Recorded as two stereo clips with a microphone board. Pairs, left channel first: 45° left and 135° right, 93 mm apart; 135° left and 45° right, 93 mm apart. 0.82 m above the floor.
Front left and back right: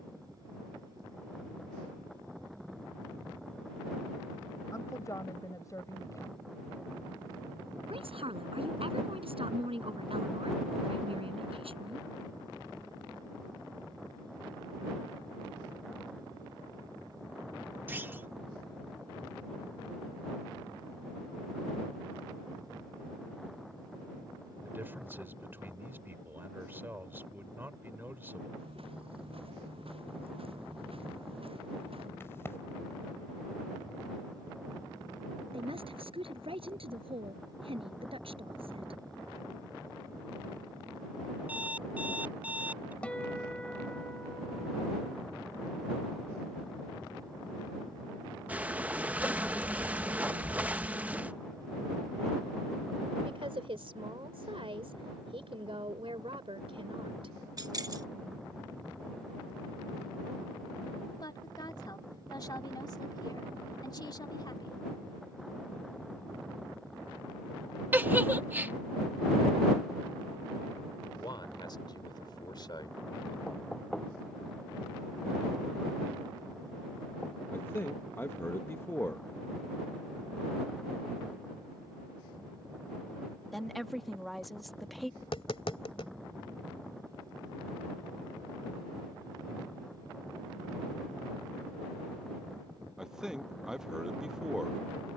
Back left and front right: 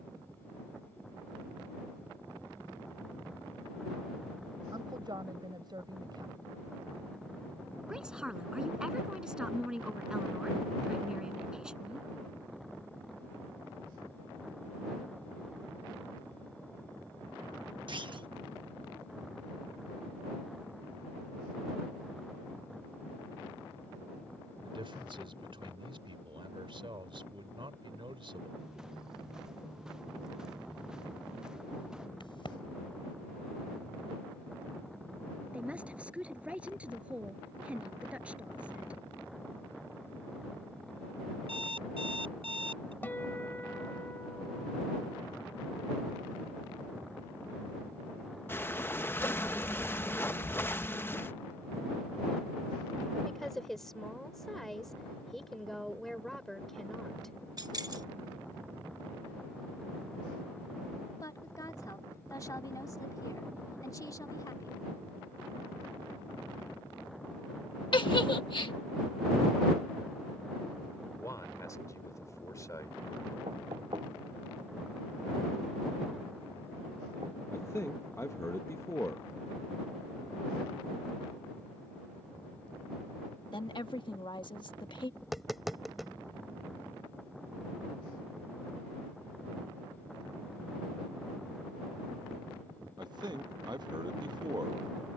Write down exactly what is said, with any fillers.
Uncle John had been observing the camp. Grace Harlow, are you ever going to stop mourning over Eleanor? Miriam questioned. The differences between these people and ourselves would not be noticeable. They must have scooted right into the hole, Henry, the Dutch dog, said. Because of his small size, he can go where Robert cannot. But with God's help, there shall be no sleep here, and she shall be happy. Juan asked you with a foresight. I think I've heard it before. Then everything rises, the paper. I think I've heard it before.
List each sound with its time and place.
4.7 s a woman speaking: 10° right
7.9 s a woman speaking: 125° right
17.9 s a clunk: 70° right
24.6 s a man speaking: 70° right
28.6 s footsteps: 130° right; by 32.1 s 125° right
32.2 s a crack: 110° left
35.5 s a woman speaking: 120° right
41.5 s an alarm clock: 60° right
43.0 s a guitar: 105° left
48.5 s breathing: 170° left
53.2 s a woman speaking: 140° right
57.6 s keys jangling: 90° right
61.2 s a woman speaking: 85° left
67.9 s a giggle: 155° left
71.2 s a man speaking: 80° left
73.5 s knocking: 40° right
77.5 s a man speaking: 95° left
83.5 s a woman speaking: 135° left
85.2 s tapping: 45° left
93.0 s a man speaking: 55° right